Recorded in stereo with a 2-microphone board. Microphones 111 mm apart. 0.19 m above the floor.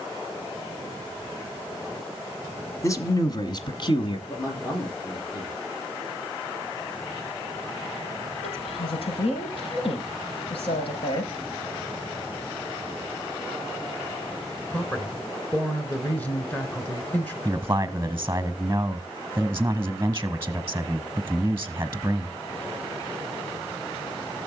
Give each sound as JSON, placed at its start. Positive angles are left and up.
{"t": 2.8, "sound": "a man speaking", "side_deg": 30, "distance_m": 1.3}
{"t": 4.3, "sound": "a man speaking", "side_deg": 40, "distance_m": 8.5}
{"t": 8.4, "sound": "a woman speaking", "side_deg": 60, "distance_m": 7.0}
{"t": 14.7, "sound": "a man speaking", "side_deg": 15, "distance_m": 2.0}
{"t": 17.4, "sound": "a man speaking", "side_deg": -25, "distance_m": 1.0}